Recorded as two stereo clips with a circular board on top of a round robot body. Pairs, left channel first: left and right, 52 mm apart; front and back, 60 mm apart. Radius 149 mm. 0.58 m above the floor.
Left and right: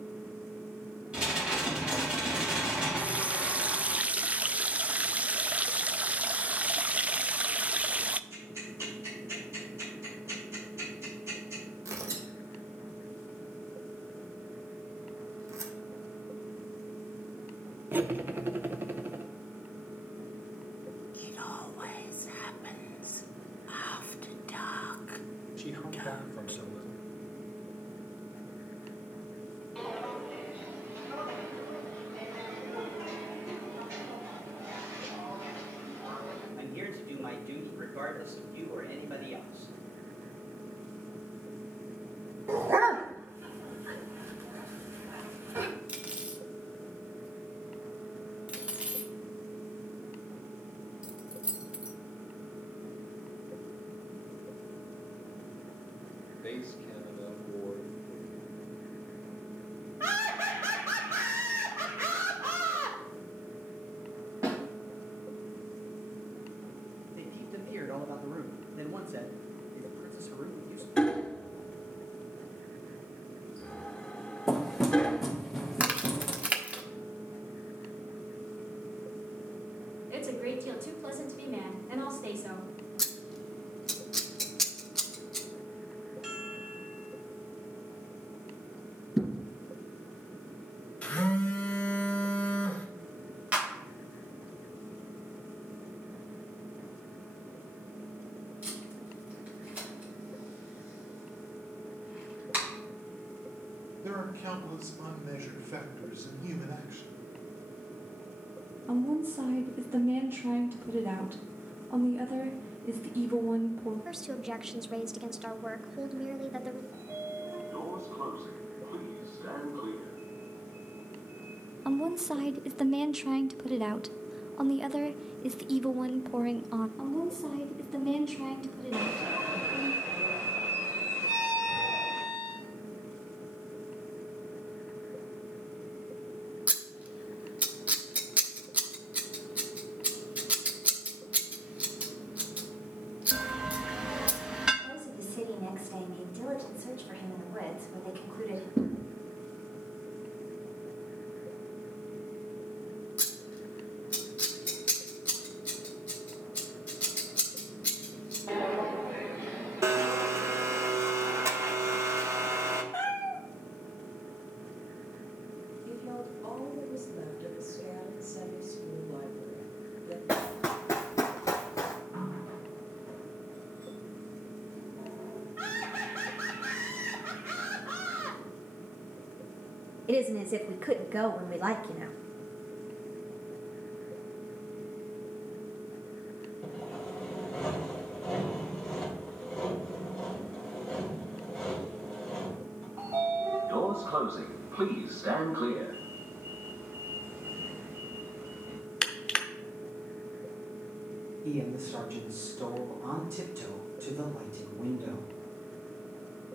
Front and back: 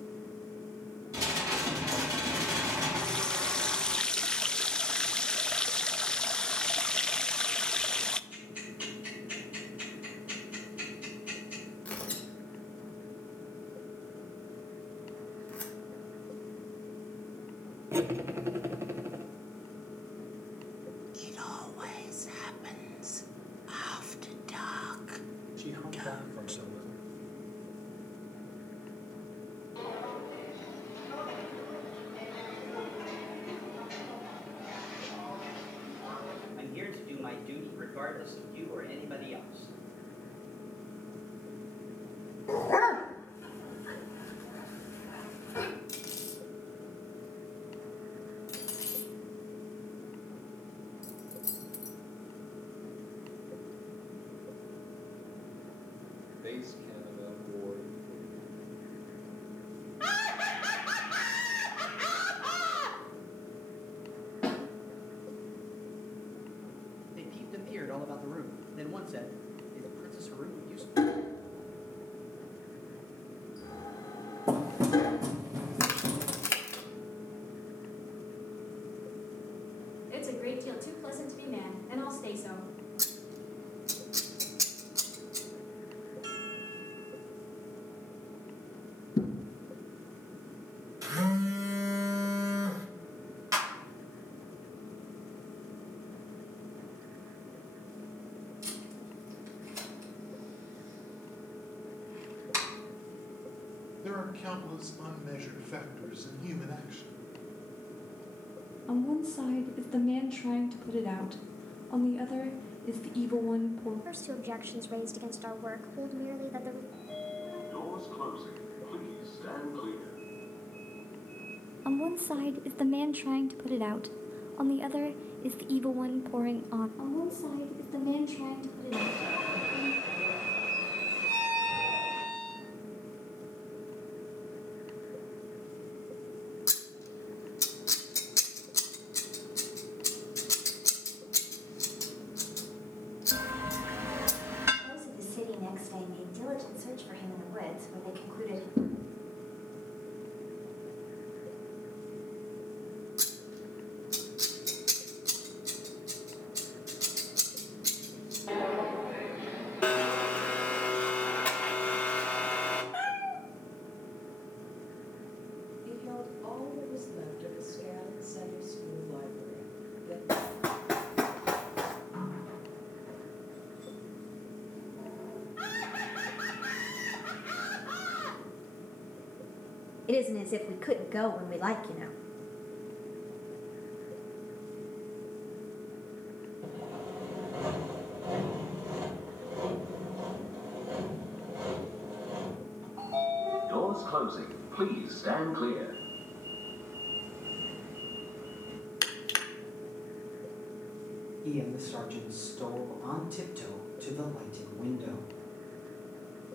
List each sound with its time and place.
1.1 s dishes clattering: 160° right, 3.5 m
3.0 s a running tap: 65° right, 0.5 m
8.3 s ticking: 115° right, 4.5 m
11.8 s tearing paper: 70° right, 1.0 m
17.9 s cutlery clinking: 135° right, 0.7 m
21.1 s whispering: 110° left, 0.7 m
25.6 s a man speaking: 175° left, 1.8 m
29.8 s footsteps: 5° left, 1.3 m; by 36.5 s 100° right, 6 m
36.6 s a man speaking: 125° right, 3.5 m
42.5 s a dog barking: 50° right, 0.7 m
45.9 s cutlery clinking: 25° right, 1.1 m
51.0 s keys jangling: 20° right, 0.9 m
56.4 s a man speaking: 155° left, 2.0 m
60.0 s laughter: 75° right, 2.5 m
64.4 s a snare drum: 75° right, 3.5 m
67.2 s a man speaking: 105° right, 1.3 m
71.0 s hammering: 15° left, 0.6 m
74.5 s knocking: straight behind, 2.5 m
75.8 s a crack: 30° right, 1.4 m
80.1 s a woman speaking: 50° right, 2.5 m
83.0 s scissors: 170° left, 1.4 m
86.2 s a chime: 170° right, 1.2 m
89.2 s a thud: 5° right, 1.8 m
91.0 s a phone buzzing: 155° left, 1.2 m
93.5 s a clap: 155° right, 2.5 m
98.6 s tape being pulled: 150° right, 4.5 m
104.0 s a man speaking: 105° right, 2.5 m
108.9 s a woman speaking: 75° right, 1.4 m
114.0 s a woman speaking: 165° right, 0.8 m
116.9 s a sliding door: 80° right, 1.8 m
121.8 s a woman speaking: 165° right, 0.6 m
127.0 s a woman speaking: 10° right, 1.9 m
128.9 s an alarm: 85° right, 3.5 m
131.2 s a violin: 140° right, 5.5 m
136.7 s scissors: 30° right, 1.2 m
143.3 s a bell: 160° right, 1.4 m
144.8 s a woman speaking: 145° right, 4.5 m
148.8 s a thud: 175° right, 2 m
153.2 s scissors: 155° left, 1.7 m
158.5 s footsteps: 100° right, 1.7 m; by 160.8 s 150° right, 1.9 m
159.8 s a blender: 65° right, 1.0 m
162.9 s a cat meowing: 55° left, 0.5 m
165.8 s a woman speaking: 110° right, 4.5 m
170.3 s running footsteps: 35° right, 0.5 m; by 172.0 s 115° left, 0.9 m
172.1 s a running tap: 90° right, 4.5 m
175.6 s laughter: 65° right, 3 m
180.1 s a woman speaking: 55° right, 0.9 m
186.6 s sawing: 170° left, 3 m
193.0 s a sliding door: 135° right, 1.0 m
199.0 s crushing: 15° left, 0.6 m
201.4 s a man speaking: 120° right, 2.5 m